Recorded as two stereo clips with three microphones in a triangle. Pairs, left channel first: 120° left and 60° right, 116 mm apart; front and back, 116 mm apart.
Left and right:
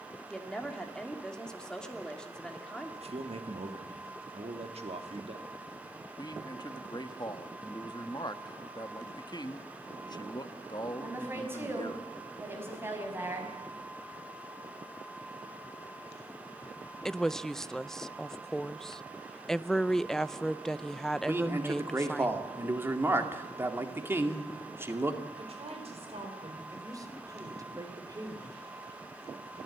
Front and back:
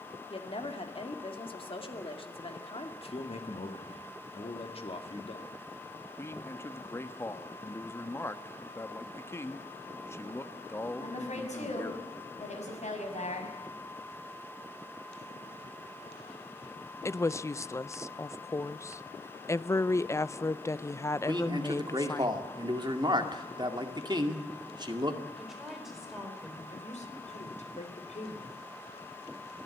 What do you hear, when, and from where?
0.3 s a woman speaking: 35° left, 2.5 m
3.0 s a man speaking: 30° right, 2 m
6.2 s a man speaking: 70° left, 1.2 m
11.0 s a woman speaking: 10° left, 5.5 m
17.1 s a woman speaking: 40° left, 0.5 m
21.3 s a man speaking: 130° right, 2 m
25.4 s a woman speaking: 95° right, 4.5 m
26.7 s a woman speaking: straight ahead, 3.5 m